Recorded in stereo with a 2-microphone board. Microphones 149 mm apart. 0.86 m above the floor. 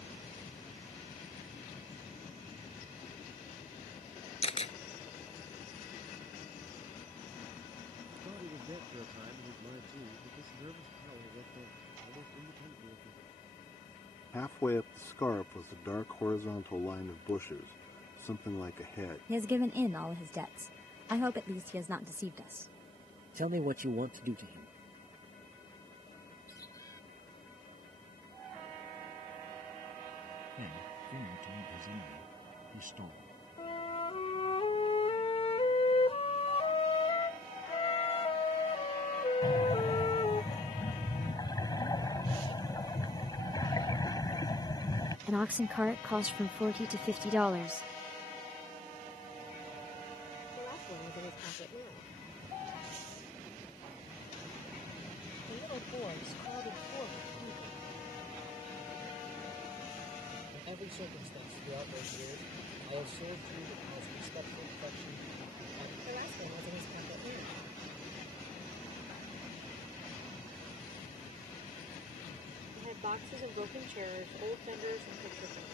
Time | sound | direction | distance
4.4 | a camera shutter | 40° left (ahead or behind) | ?
8.1 | a man speaking | 30° right (ahead or behind) | ?
14.3 | a man speaking | 15° left (ahead or behind) | ?
19.3 | a woman speaking | 15° right (ahead or behind) | ?
23.4 | a man speaking | 65° right (ahead or behind) | ?
26.5 | a bird | 20° left (ahead or behind) | ?
30.6 | a man speaking | 60° right (ahead or behind) | ?
33.6 | a flute | 35° left (ahead or behind) | ?
39.4 | breathing | 25° left (ahead or behind) | ?
45.3 | a woman speaking | 5° right (ahead or behind) | ?
50.6 | a woman speaking | 25° left (ahead or behind) | ?
55.5 | a woman speaking | 30° left (ahead or behind) | ?
60.5 | a man speaking | 35° right (ahead or behind) | ?
66.1 | a woman speaking | 70° right (ahead or behind) | ?
72.8 | a woman speaking | 55° right (ahead or behind) | ?